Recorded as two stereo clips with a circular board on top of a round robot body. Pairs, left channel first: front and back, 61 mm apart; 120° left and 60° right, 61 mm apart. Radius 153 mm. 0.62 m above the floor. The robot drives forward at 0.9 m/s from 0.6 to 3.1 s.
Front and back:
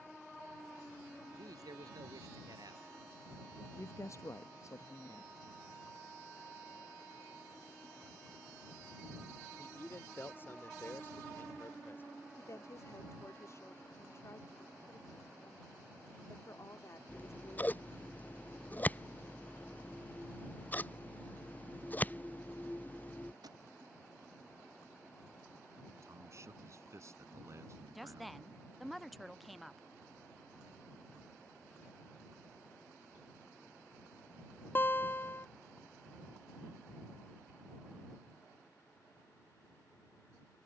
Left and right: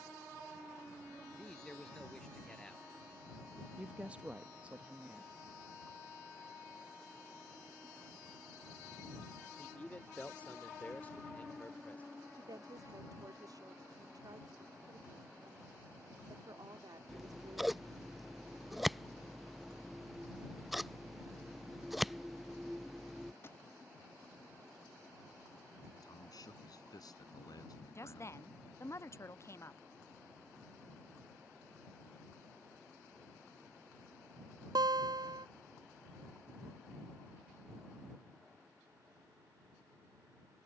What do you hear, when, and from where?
1.3 s a man speaking: 155° right; by 2.9 s 160° right
3.8 s a woman speaking: 10° left
9.6 s a man speaking: 55° left
12.4 s a woman speaking: 40° right
17.1 s scissors: 30° left
23.4 s a thud: 175° left
26.0 s a man speaking: 140° left
27.9 s a woman speaking: 90° left
34.8 s a guitar: 55° right